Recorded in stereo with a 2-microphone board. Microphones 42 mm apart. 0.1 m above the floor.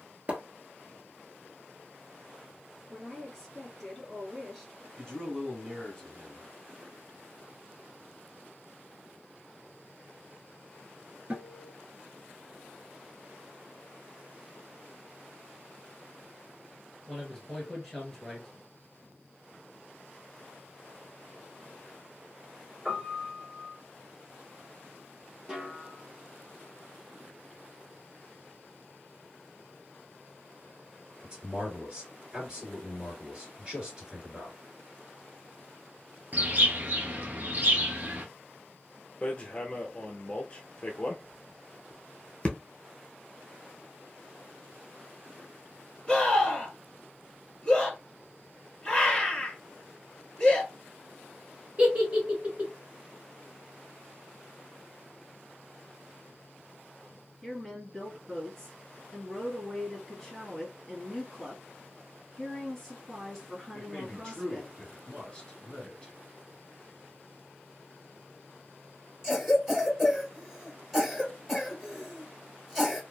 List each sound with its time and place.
0.3 s a splash: 35° right (ahead or behind), 0.9 m
2.9 s a woman speaking: 5° left (ahead or behind), 1.8 m
5.0 s a man speaking: 10° left (ahead or behind), 1.9 m
11.3 s a guitar: 35° right (ahead or behind), 0.9 m
17.1 s a man speaking: 10° left (ahead or behind), 1.3 m
22.9 s a piano: 15° right (ahead or behind), 1.9 m
25.5 s a snare drum: 15° right (ahead or behind), 1.1 m
31.2 s a man speaking: 20° right (ahead or behind), 1.9 m
36.3 s a bird: 45° right (ahead or behind), 0.8 m
39.2 s hammering: 25° left (ahead or behind), 0.6 m
46.1 s a scream: 15° left (ahead or behind), 1.5 m
51.8 s a giggle: 25° right (ahead or behind), 1.9 m
57.4 s a woman speaking: 5° left (ahead or behind), 2 m
63.7 s a man speaking: 15° left (ahead or behind), 1.9 m
69.2 s a cough: centre (ahead or behind), 1.9 m